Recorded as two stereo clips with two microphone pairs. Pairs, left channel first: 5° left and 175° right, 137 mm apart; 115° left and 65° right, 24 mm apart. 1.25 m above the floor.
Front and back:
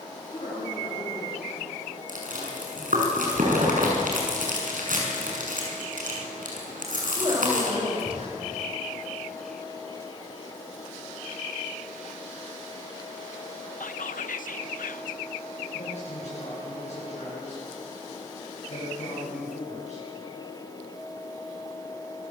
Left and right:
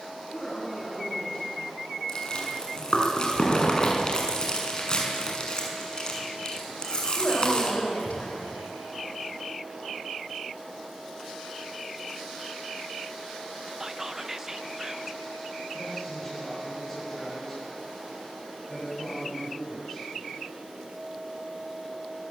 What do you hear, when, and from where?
0.3 s a woman speaking: 45° left, 9.5 m
2.1 s chewing: 175° left, 6 m
7.2 s a woman speaking: 135° left, 5 m
13.8 s whispering: 10° left, 0.7 m
15.7 s a man speaking: 40° left, 7 m